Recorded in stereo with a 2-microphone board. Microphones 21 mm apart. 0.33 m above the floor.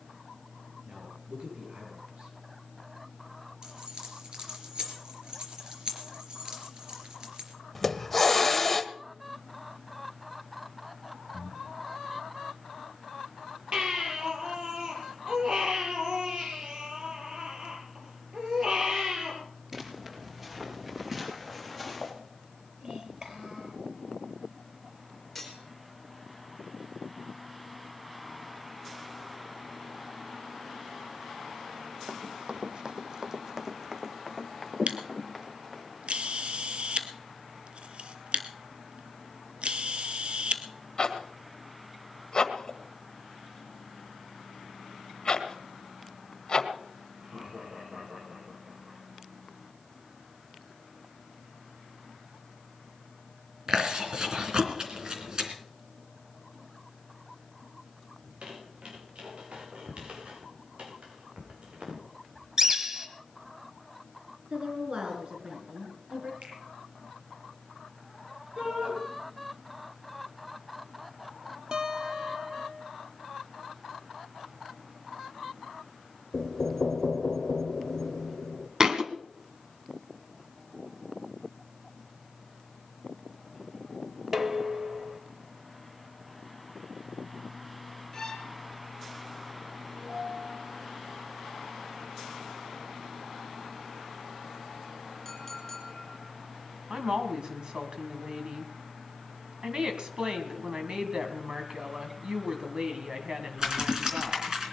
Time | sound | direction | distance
0.8 | a man speaking | 75° right (ahead or behind) | 8 m
3.6 | keys jangling | 50° right (ahead or behind) | 3.5 m
7.8 | a hiss | 10° left (ahead or behind) | 0.7 m
11.3 | breathing | 60° right (ahead or behind) | 1.7 m
13.7 | a baby crying | 50° right (ahead or behind) | 4.5 m
19.7 | footsteps | 25° right (ahead or behind) | 7 m
22.8 | a child speaking | 40° right (ahead or behind) | 5 m
25.4 | cutlery clinking | 5° left (ahead or behind) | 4 m
32.1 | running footsteps | 60° right (ahead or behind) | 0.7 m
34.9 | a camera shutter | 80° right | 1.0 m
41.0 | a zipper | 40° left (ahead or behind) | 1.5 m
47.2 | laughter | 75° right (ahead or behind) | 10 m
53.7 | chewing | 40° right (ahead or behind) | 2.5 m
58.2 | a squeak | 85° right | 5.5 m
62.6 | a bird | 30° right (ahead or behind) | 1.4 m
64.5 | a woman speaking | 50° right (ahead or behind) | 4.5 m
66.4 | a finger snap | 80° right | 8 m
68.6 | a shout | 80° right | 6.5 m
71.7 | a guitar | 45° right (ahead or behind) | 2.0 m
76.3 | knocking | 20° left (ahead or behind) | 1.0 m
78.8 | a thud | 40° right (ahead or behind) | 1.3 m
84.3 | dishes clattering | 20° right (ahead or behind) | 0.8 m
88.1 | a violin | 25° left (ahead or behind) | 2.5 m
90.0 | a ringtone | 80° right | 9.5 m
95.2 | a clink | 15° left (ahead or behind) | 3 m
96.9 | a woman speaking | 50° right (ahead or behind) | 2.5 m
103.6 | typing on a keyboard | 40° right (ahead or behind) | 4 m